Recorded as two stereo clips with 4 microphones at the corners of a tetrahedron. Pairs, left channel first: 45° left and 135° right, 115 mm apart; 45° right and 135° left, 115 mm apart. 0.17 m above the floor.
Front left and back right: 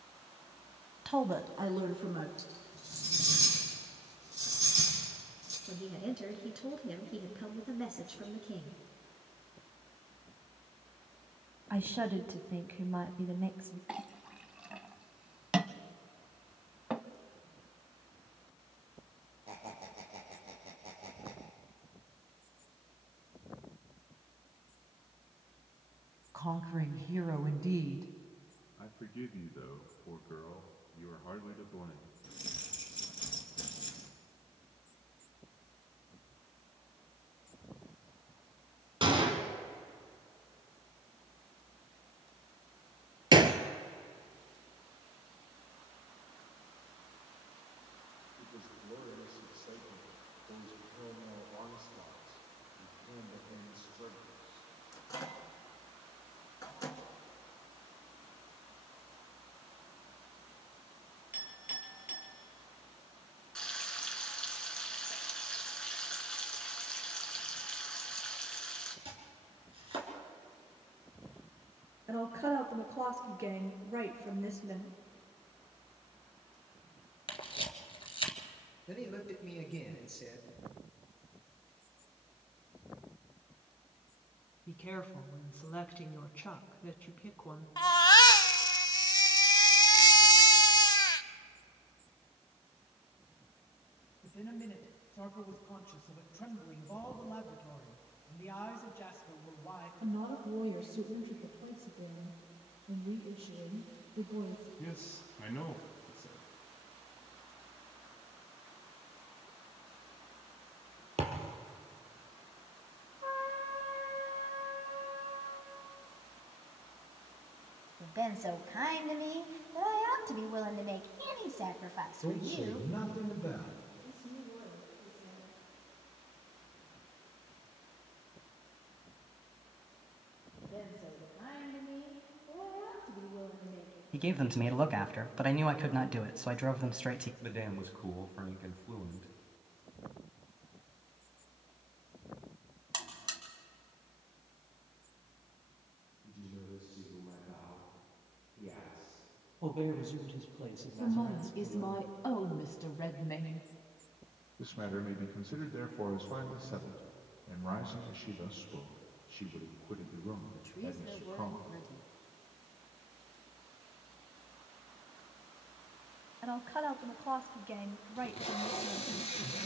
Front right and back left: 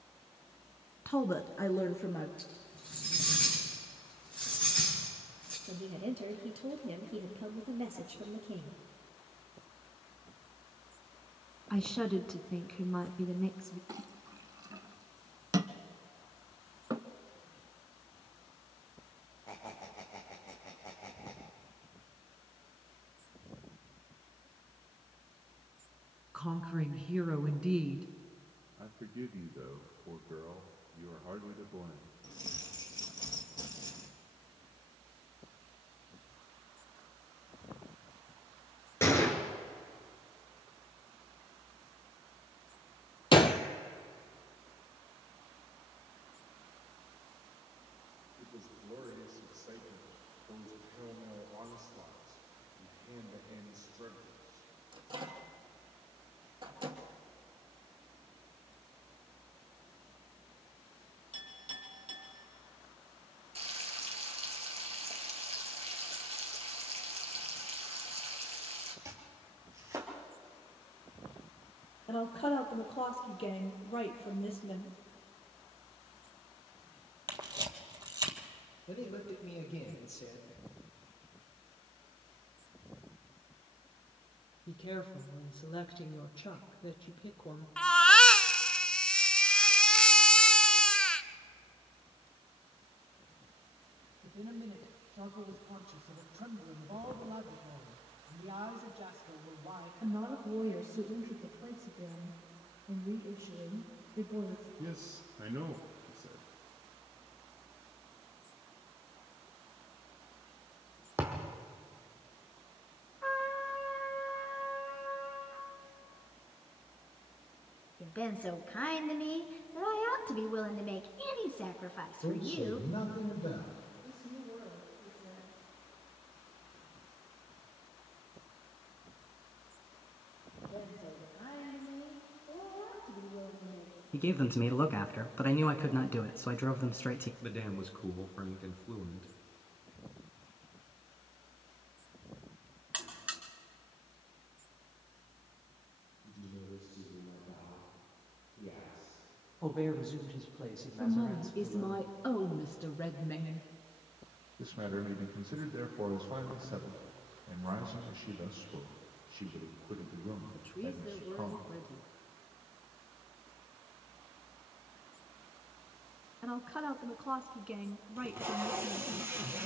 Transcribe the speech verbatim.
Talbot, I learned from my... When he had entered, he told him he had come with a message from the king. I shuddered to think who might be the next... conquering hero indeed. I forgive you, though, poor girl. You are hardly to blame. It was glorious excitement, those pell-mell onslaughts, and hand-to-hand struggles. And I'll cut out the McCloskey gang right from this minute. Then he looked at me again and said, "Be careful when selecting your chuck that you pick one." Within a minute, Sharper was conscious of a trembling of all the laboratory, and the eyes of Jasper were wide. A knot of warriors to enter the place again, and reissuing the voice. Yes, I know, he said. You've been so kind to me that I ought to be willing to make any sacrifice for you. Don't say nothing about it. Yes, you would, he said. You've been so kind to me that I ought to be willing to make it. He gave them to me to look after, but I knew I could not do it, so I drove them straight to... Madame was cool, frank, and fluent. Aubert resumed his place at Mazarin's pillow. Is my own Mister Redmayne. This matter may be considered therefore as finally settled, and rising as she thus spoke, she would have quitted the room had Mister Collins. And I'll cut out the McCloskey gang right from this moment.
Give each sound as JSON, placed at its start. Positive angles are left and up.
{"t": 1.1, "sound": "a woman speaking", "azimuth_deg": -50, "distance_m": 1.0}
{"t": 2.4, "sound": "cutlery clinking", "azimuth_deg": -125, "distance_m": 6.0}
{"t": 5.7, "sound": "a woman speaking", "azimuth_deg": 145, "distance_m": 2.5}
{"t": 11.7, "sound": "a woman speaking", "azimuth_deg": -115, "distance_m": 1.0}
{"t": 13.9, "sound": "a clink", "azimuth_deg": 150, "distance_m": 0.7}
{"t": 19.5, "sound": "a squeak", "azimuth_deg": -100, "distance_m": 4.5}
{"t": 26.3, "sound": "a woman speaking", "azimuth_deg": -150, "distance_m": 1.2}
{"t": 28.8, "sound": "a man speaking", "azimuth_deg": 95, "distance_m": 1.8}
{"t": 32.2, "sound": "keys jangling", "azimuth_deg": 5, "distance_m": 2.0}
{"t": 39.0, "sound": "a gunshot", "azimuth_deg": -105, "distance_m": 2.0}
{"t": 43.3, "sound": "a gunshot", "azimuth_deg": -85, "distance_m": 1.1}
{"t": 48.4, "sound": "a man speaking", "azimuth_deg": -170, "distance_m": 8.0}
{"t": 54.9, "sound": "a microwave", "azimuth_deg": 100, "distance_m": 2.0}
{"t": 61.3, "sound": "a clink", "azimuth_deg": 155, "distance_m": 3.5}
{"t": 63.5, "sound": "frying", "azimuth_deg": 125, "distance_m": 2.0}
{"t": 69.0, "sound": "chopping", "azimuth_deg": -165, "distance_m": 3.5}
{"t": 72.1, "sound": "a woman speaking", "azimuth_deg": -70, "distance_m": 3.0}
{"t": 77.3, "sound": "a camera shutter", "azimuth_deg": 85, "distance_m": 1.6}
{"t": 78.9, "sound": "a man speaking", "azimuth_deg": -40, "distance_m": 4.5}
{"t": 84.7, "sound": "a woman speaking", "azimuth_deg": -25, "distance_m": 1.7}
{"t": 87.8, "sound": "a baby crying", "azimuth_deg": 30, "distance_m": 0.6}
{"t": 94.2, "sound": "a man speaking", "azimuth_deg": 120, "distance_m": 4.5}
{"t": 100.0, "sound": "a woman speaking", "azimuth_deg": -155, "distance_m": 9.5}
{"t": 104.8, "sound": "a man speaking", "azimuth_deg": 110, "distance_m": 1.6}
{"t": 111.2, "sound": "a thud", "azimuth_deg": -155, "distance_m": 2.5}
{"t": 113.2, "sound": "a trumpet", "azimuth_deg": -125, "distance_m": 5.0}
{"t": 118.0, "sound": "a woman speaking", "azimuth_deg": -105, "distance_m": 1.4}
{"t": 122.2, "sound": "a man speaking", "azimuth_deg": -25, "distance_m": 6.0}
{"t": 124.0, "sound": "a woman speaking", "azimuth_deg": -130, "distance_m": 6.5}
{"t": 130.5, "sound": "a woman speaking", "azimuth_deg": -35, "distance_m": 5.0}
{"t": 134.1, "sound": "a man speaking", "azimuth_deg": -70, "distance_m": 1.1}
{"t": 137.4, "sound": "a man speaking", "azimuth_deg": -100, "distance_m": 1.7}
{"t": 142.9, "sound": "a buzzer", "azimuth_deg": -155, "distance_m": 1.9}
{"t": 146.2, "sound": "a man speaking", "azimuth_deg": -55, "distance_m": 9.0}
{"t": 149.6, "sound": "a woman speaking", "azimuth_deg": -130, "distance_m": 6.0}
{"t": 151.0, "sound": "a woman speaking", "azimuth_deg": 5, "distance_m": 1.4}
{"t": 154.6, "sound": "a man speaking", "azimuth_deg": 180, "distance_m": 5.5}
{"t": 160.5, "sound": "a woman speaking", "azimuth_deg": 15, "distance_m": 1.3}
{"t": 166.4, "sound": "a woman speaking", "azimuth_deg": -165, "distance_m": 1.0}
{"t": 168.2, "sound": "tape being pulled", "azimuth_deg": 65, "distance_m": 1.3}